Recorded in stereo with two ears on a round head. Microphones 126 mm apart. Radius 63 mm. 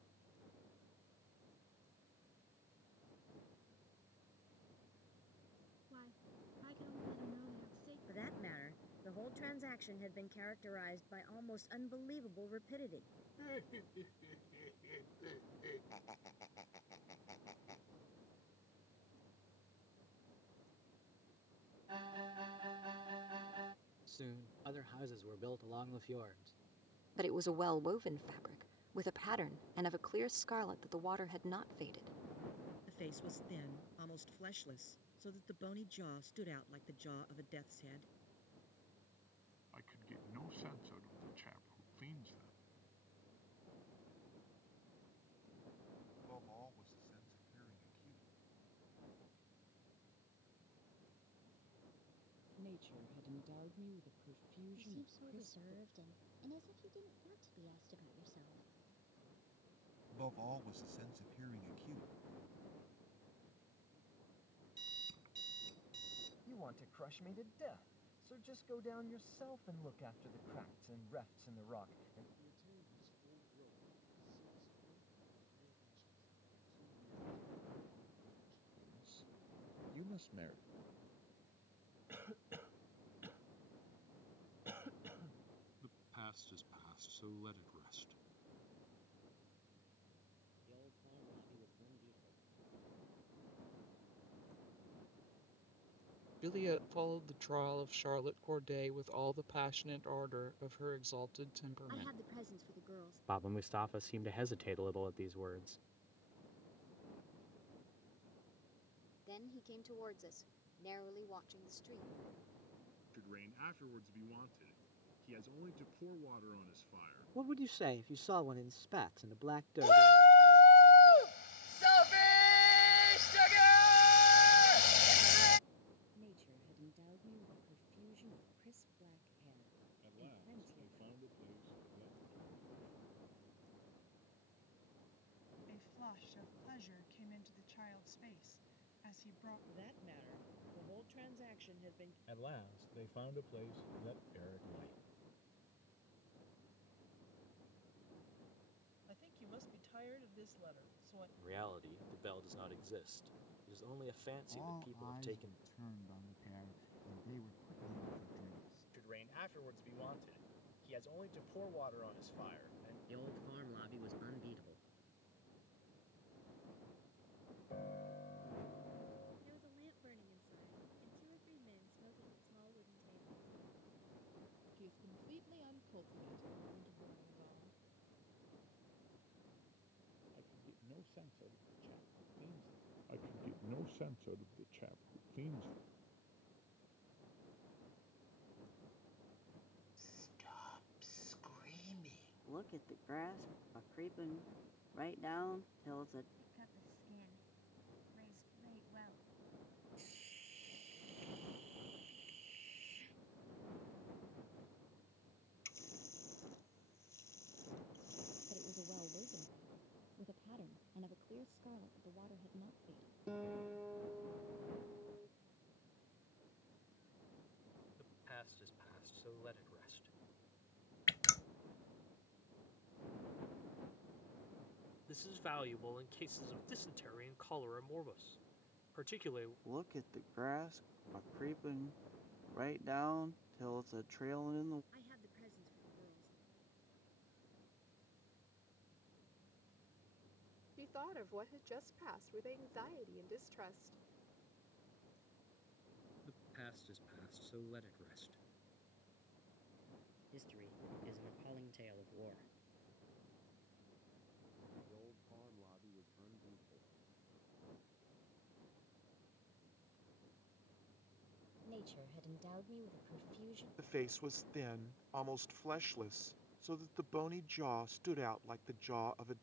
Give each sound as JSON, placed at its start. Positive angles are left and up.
{"t": 5.9, "sound": "a woman speaking", "side_deg": -30}
{"t": 8.1, "sound": "a woman speaking", "side_deg": 20}
{"t": 13.4, "sound": "laughter", "side_deg": 30}
{"t": 15.9, "sound": "a squeak", "side_deg": 20}
{"t": 21.9, "sound": "a violin", "side_deg": -35}
{"t": 24.1, "sound": "a man speaking", "side_deg": -30}
{"t": 27.2, "sound": "a woman speaking", "side_deg": -30}
{"t": 32.9, "sound": "a man speaking", "side_deg": 55}
{"t": 39.7, "sound": "a man speaking", "side_deg": -10}
{"t": 46.2, "sound": "a man speaking", "side_deg": 10}
{"t": 52.6, "sound": "a woman speaking", "side_deg": -70}
{"t": 54.8, "sound": "a woman speaking", "side_deg": -60}
{"t": 60.1, "sound": "a man speaking", "side_deg": -60}
{"t": 64.8, "sound": "an alarm clock", "side_deg": -30}
{"t": 66.5, "sound": "a man speaking", "side_deg": 10}
{"t": 72.4, "sound": "a man speaking", "side_deg": -85}
{"t": 78.8, "sound": "a man speaking", "side_deg": -40}
{"t": 82.1, "sound": "a cough", "side_deg": -20}
{"t": 85.8, "sound": "a man speaking", "side_deg": -30}
{"t": 90.7, "sound": "a man speaking", "side_deg": -55}
{"t": 96.4, "sound": "a woman speaking", "side_deg": -40}
{"t": 101.9, "sound": "a woman speaking", "side_deg": -30}
{"t": 103.3, "sound": "a man speaking", "side_deg": -10}
{"t": 109.3, "sound": "a woman speaking", "side_deg": 30}
{"t": 113.1, "sound": "a man speaking", "side_deg": -65}
{"t": 117.3, "sound": "a man speaking", "side_deg": -30}
{"t": 119.8, "sound": "a shout", "side_deg": 70}
{"t": 126.2, "sound": "a woman speaking", "side_deg": -50}
{"t": 130.0, "sound": "a man speaking", "side_deg": -60}
{"t": 135.7, "sound": "a woman speaking", "side_deg": 70}
{"t": 139.7, "sound": "a woman speaking", "side_deg": -55}
{"t": 142.3, "sound": "a man speaking", "side_deg": 60}
{"t": 149.1, "sound": "a woman speaking", "side_deg": -60}
{"t": 151.4, "sound": "a man speaking", "side_deg": -35}
{"t": 154.5, "sound": "a man speaking", "side_deg": 25}
{"t": 158.9, "sound": "a man speaking", "side_deg": 50}
{"t": 163.1, "sound": "a man speaking", "side_deg": -75}
{"t": 167.7, "sound": "a piano", "side_deg": 55}
{"t": 169.4, "sound": "a woman speaking", "side_deg": -40}
{"t": 174.8, "sound": "a woman speaking", "side_deg": -60}
{"t": 180.3, "sound": "a man speaking", "side_deg": -35}
{"t": 183.1, "sound": "a man speaking", "side_deg": -60}
{"t": 190.0, "sound": "whispering", "side_deg": 5}
{"t": 192.5, "sound": "a man speaking", "side_deg": 20}
{"t": 196.4, "sound": "a woman speaking", "side_deg": -75}
{"t": 200.0, "sound": "a hiss", "side_deg": -50}
{"t": 205.7, "sound": "a running tap", "side_deg": 20}
{"t": 208.5, "sound": "a woman speaking", "side_deg": -45}
{"t": 213.3, "sound": "a guitar", "side_deg": -10}
{"t": 218.0, "sound": "a man speaking", "side_deg": 15}
{"t": 221.1, "sound": "dripping", "side_deg": 25}
{"t": 225.1, "sound": "a man speaking", "side_deg": 15}
{"t": 229.7, "sound": "a man speaking", "side_deg": -20}
{"t": 234.9, "sound": "a woman speaking", "side_deg": -70}
{"t": 240.8, "sound": "a woman speaking", "side_deg": -20}
{"t": 246.2, "sound": "a man speaking", "side_deg": 0}
{"t": 250.3, "sound": "a man speaking", "side_deg": -70}
{"t": 254.9, "sound": "a man speaking", "side_deg": -15}
{"t": 261.6, "sound": "a woman speaking", "side_deg": -40}
{"t": 263.8, "sound": "a man speaking", "side_deg": -15}